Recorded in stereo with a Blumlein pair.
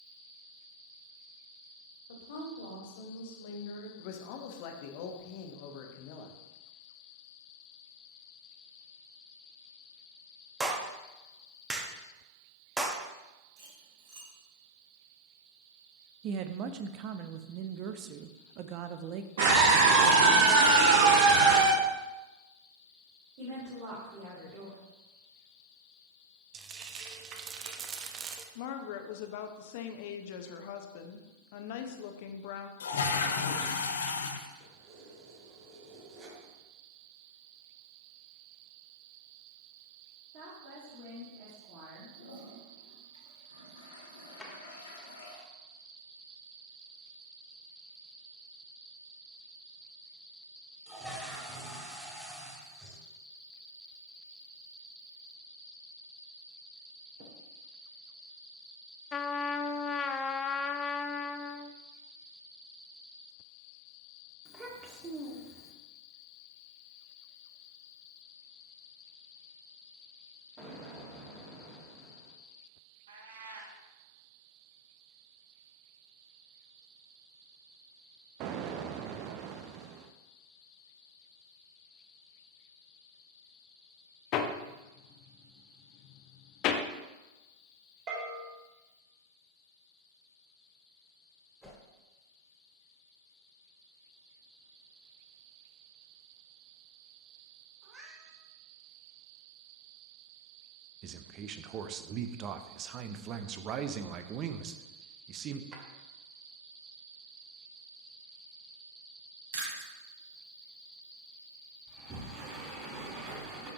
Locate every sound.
2.1 s a woman speaking: 55° left, 1.8 m
4.0 s a man speaking: 45° left, 1.2 m
10.6 s a clap: 10° right, 1.2 m
13.6 s cutlery clinking: 50° right, 4.5 m
16.2 s a woman speaking: 40° right, 0.7 m
19.4 s a scream: 65° right, 3.5 m
23.4 s a woman speaking: 50° right, 4.5 m
26.5 s frying: 35° right, 0.9 m
28.6 s a woman speaking: 50° left, 0.9 m
32.8 s a toilet flushing: 65° left, 1.0 m
34.6 s keys jangling: 40° right, 3 m
40.3 s a woman speaking: 40° right, 2.5 m
42.2 s a toilet flushing: 70° left, 1.9 m
44.4 s a drawer: straight ahead, 1.9 m
50.9 s a toilet flushing: 5° right, 2.5 m
57.2 s tapping: 45° right, 2.5 m
59.1 s a trumpet: 20° left, 0.5 m
64.5 s a child speaking: 20° right, 1.9 m
70.6 s an explosion: 20° right, 2.5 m
73.1 s a cat meowing: 65° right, 1.4 m
78.4 s an explosion: 40° right, 0.6 m
84.3 s hammering: 40° left, 0.7 m
88.1 s a bell: 35° right, 4 m
91.6 s a whoosh: 5° right, 2.5 m
97.8 s a cat meowing: 25° right, 2.5 m
101.0 s a man speaking: 30° right, 0.7 m
105.7 s a drawer: 30° right, 1.7 m
109.5 s chewing: 55° right, 2.5 m
111.9 s a sliding door: 20° right, 4 m